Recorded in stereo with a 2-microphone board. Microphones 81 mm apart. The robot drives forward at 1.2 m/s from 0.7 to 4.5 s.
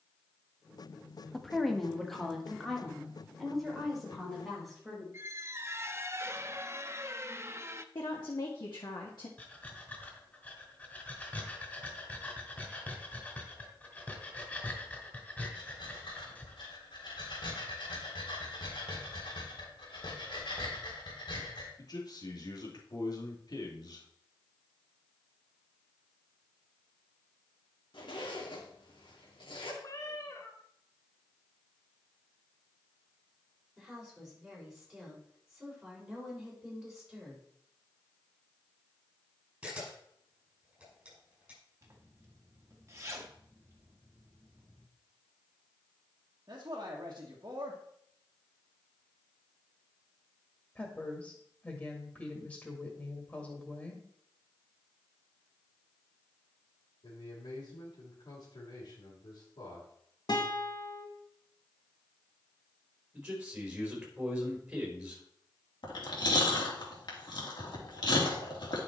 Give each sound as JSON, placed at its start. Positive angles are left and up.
{"t": 1.3, "sound": "a woman speaking", "side_deg": 0, "distance_m": 1.1}
{"t": 5.1, "sound": "a squeak", "side_deg": -30, "distance_m": 0.6}
{"t": 8.0, "sound": "a woman speaking", "side_deg": 60, "distance_m": 1.6}
{"t": 9.4, "sound": "breathing", "side_deg": 20, "distance_m": 2.0}
{"t": 15.6, "sound": "breathing", "side_deg": 85, "distance_m": 3.5}
{"t": 21.8, "sound": "a man speaking", "side_deg": 55, "distance_m": 2.5}
{"t": 27.9, "sound": "a zipper", "side_deg": 85, "distance_m": 2.5}
{"t": 29.8, "sound": "a cat meowing", "side_deg": 45, "distance_m": 1.4}
{"t": 33.8, "sound": "a woman speaking", "side_deg": -5, "distance_m": 5.0}
{"t": 39.6, "sound": "a camera shutter", "side_deg": -15, "distance_m": 6.5}
{"t": 41.8, "sound": "a zipper", "side_deg": -35, "distance_m": 1.8}
{"t": 46.5, "sound": "a man speaking", "side_deg": -45, "distance_m": 1.6}
{"t": 50.8, "sound": "a woman speaking", "side_deg": 20, "distance_m": 1.9}
{"t": 57.0, "sound": "a man speaking", "side_deg": 55, "distance_m": 4.0}
{"t": 60.3, "sound": "a guitar", "side_deg": 60, "distance_m": 1.7}
{"t": 63.1, "sound": "a man speaking", "side_deg": -15, "distance_m": 4.0}
{"t": 65.8, "sound": "chewing", "side_deg": 65, "distance_m": 2.5}